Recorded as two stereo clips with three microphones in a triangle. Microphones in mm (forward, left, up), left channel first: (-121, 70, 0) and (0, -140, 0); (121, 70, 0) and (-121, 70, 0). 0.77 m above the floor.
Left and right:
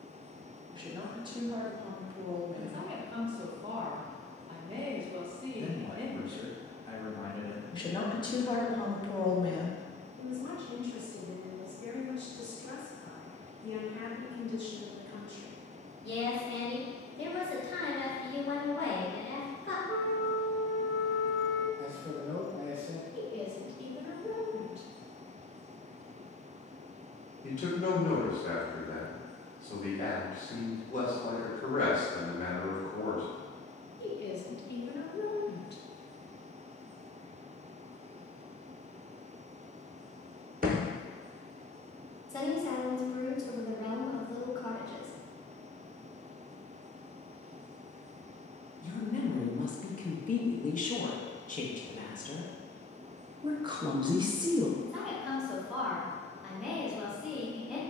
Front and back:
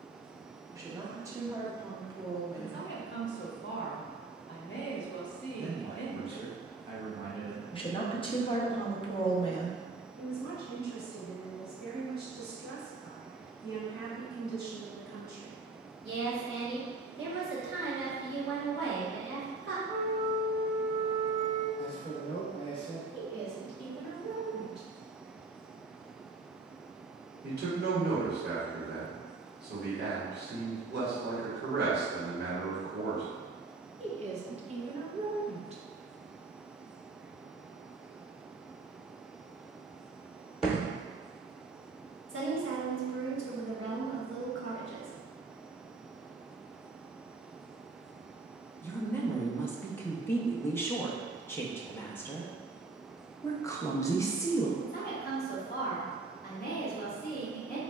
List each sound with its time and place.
0.7 s a woman speaking: 115° right, 0.7 m
2.6 s a woman speaking: straight ahead, 0.8 m
5.5 s a man speaking: 155° left, 0.7 m
7.7 s a woman speaking: 60° left, 0.7 m
10.2 s a woman speaking: 145° left, 1.4 m
16.0 s a woman speaking: 150° left, 1.4 m
19.9 s a flute: 105° left, 0.9 m
21.8 s a man speaking: 5° left, 1.1 m
23.1 s a woman speaking: 165° right, 1.1 m
27.4 s a man speaking: 165° left, 1.4 m
34.0 s a woman speaking: 130° left, 0.6 m
40.6 s a thud: 90° right, 1.0 m
42.3 s a woman speaking: 165° right, 1.1 m
48.8 s a woman speaking: 80° left, 0.6 m
53.4 s a woman speaking: 50° right, 0.5 m
54.8 s a woman speaking: 25° left, 1.0 m